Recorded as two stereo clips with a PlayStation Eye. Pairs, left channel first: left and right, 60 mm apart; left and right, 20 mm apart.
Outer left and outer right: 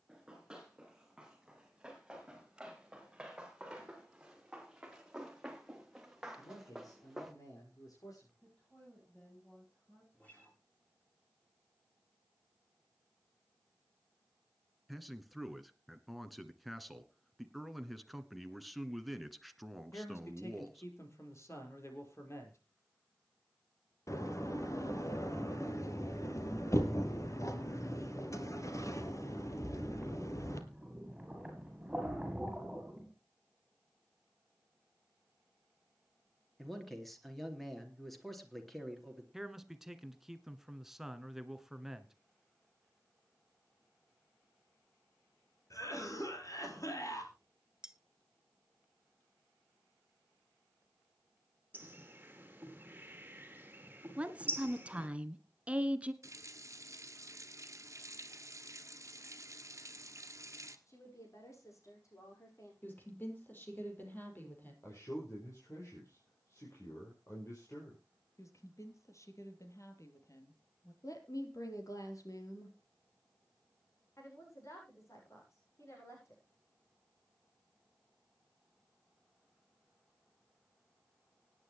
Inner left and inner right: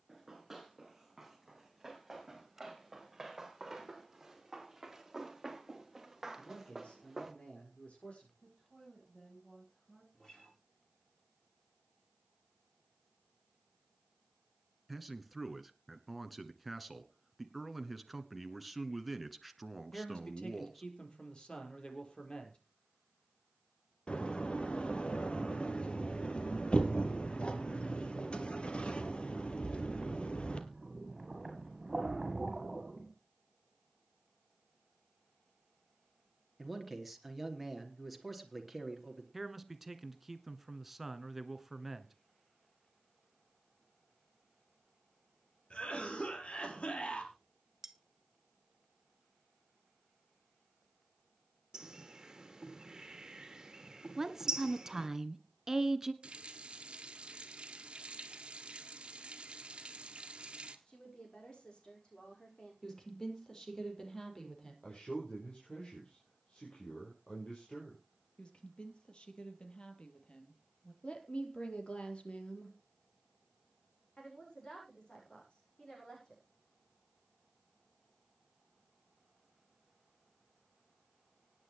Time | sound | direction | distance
0.1 | running footsteps | 10° right (ahead or behind) | 8 m
6.4 | a man speaking | 75° left (ahead or behind) | 5.5 m
8.4 | a woman speaking | 20° left (ahead or behind) | 10 m
10.1 | a guitar | 25° left (ahead or behind) | 7 m
14.9 | a man speaking | centre (ahead or behind) | 1.1 m
19.9 | a man speaking | 50° left (ahead or behind) | 4 m
24.1 | a door slam | 60° left (ahead or behind) | 1.8 m
29.6 | a splash | 10° right (ahead or behind) | 7 m
36.6 | a man speaking | 5° left (ahead or behind) | 2.5 m
39.3 | a man speaking | 5° right (ahead or behind) | 1.1 m
45.7 | a cough | 65° left (ahead or behind) | 3.5 m
47.8 | cutlery clinking | 10° right (ahead or behind) | 0.9 m
51.7 | a bird | 30° right (ahead or behind) | 2.5 m
54.2 | a woman speaking | 20° right (ahead or behind) | 1.1 m
56.2 | a running tap | 55° right (ahead or behind) | 1.6 m
60.9 | a woman speaking | 60° left (ahead or behind) | 6.5 m
62.8 | a woman speaking | 35° left (ahead or behind) | 4.5 m
64.8 | a man speaking | 50° left (ahead or behind) | 5 m
68.4 | a woman speaking | 60° left (ahead or behind) | 3 m
71.0 | a woman speaking | 65° left (ahead or behind) | 4 m
74.2 | a woman speaking | 55° left (ahead or behind) | 8 m